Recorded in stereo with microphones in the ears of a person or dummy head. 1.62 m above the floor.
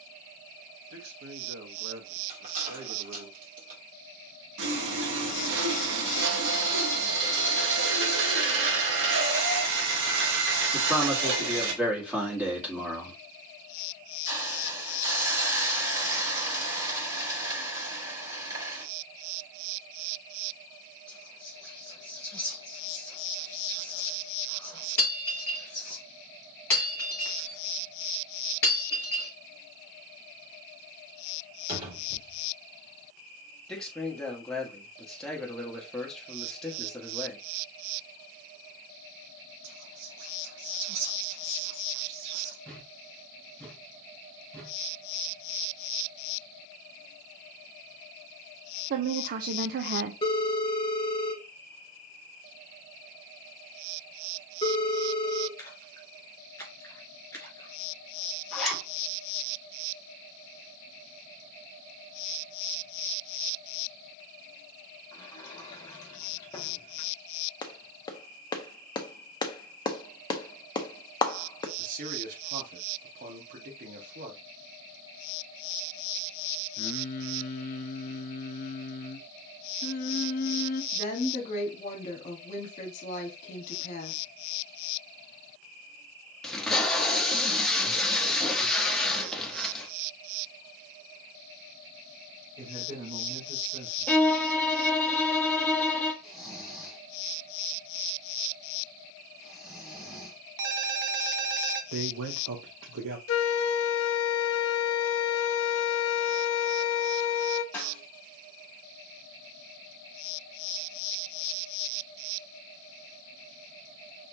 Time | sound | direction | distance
0.9 | a man speaking | 85° right | 1.4 m
2.3 | a rattle | 40° right (ahead or behind) | 2.5 m
4.6 | sawing | 70° right (ahead or behind) | 1.8 m
10.7 | a man speaking | 10° right (ahead or behind) | 2.5 m
14.2 | a hiss | 20° right (ahead or behind) | 4 m
21.1 | whispering | 10° left (ahead or behind) | 4 m
25.0 | breaking glass | 10° left (ahead or behind) | 3.5 m
31.7 | a cupboard door | 30° right (ahead or behind) | 3 m
33.7 | a man speaking | 5° left (ahead or behind) | 1.5 m
39.6 | whispering | 65° right (ahead or behind) | 1.3 m
42.6 | a thud | 5° left (ahead or behind) | 3.5 m
48.9 | a woman speaking | 55° right (ahead or behind) | 0.6 m
50.2 | a phone ringing | 25° left (ahead or behind) | 1.7 m
55.6 | a splash | 15° left (ahead or behind) | 3.5 m
58.5 | a zipper | 5° right (ahead or behind) | 4 m
65.1 | a sliding door | 20° left (ahead or behind) | 1.7 m
67.6 | a clap | 25° left (ahead or behind) | 0.8 m
71.8 | a man speaking | 45° right (ahead or behind) | 1.4 m
76.8 | singing | 45° left (ahead or behind) | 0.8 m
80.9 | a woman speaking | 45° left (ahead or behind) | 1.4 m
86.4 | tape being pulled | 5° left (ahead or behind) | 1.2 m
92.6 | a man speaking | 35° right (ahead or behind) | 3 m
94.1 | a violin | 10° left (ahead or behind) | 0.7 m
96.2 | snoring | centre (ahead or behind) | 1.9 m
100.6 | a ringtone | 60° right (ahead or behind) | 0.9 m
101.9 | a man speaking | 65° right (ahead or behind) | 0.8 m
103.3 | a flute | 75° left (ahead or behind) | 0.8 m
107.7 | a snare drum | 10° left (ahead or behind) | 2 m